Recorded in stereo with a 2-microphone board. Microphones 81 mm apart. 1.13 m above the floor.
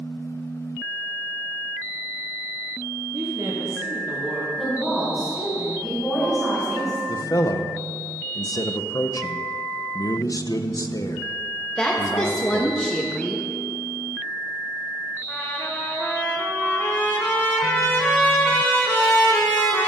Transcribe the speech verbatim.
You've never seen the world. The ball stood before his eyes. The fellow, instead of approaching, merely stood and stared. That's this one, she agreed.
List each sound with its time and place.
3.1 s a woman speaking: 55° right (ahead or behind), 1.1 m; by 4.5 s 20° right (ahead or behind), 1.9 m
4.6 s a woman speaking: centre (ahead or behind), 3.5 m
7.1 s a man speaking: 50° left (ahead or behind), 0.5 m
11.8 s a woman speaking: 15° left (ahead or behind), 0.7 m
15.3 s a trumpet: 30° left (ahead or behind), 1.5 m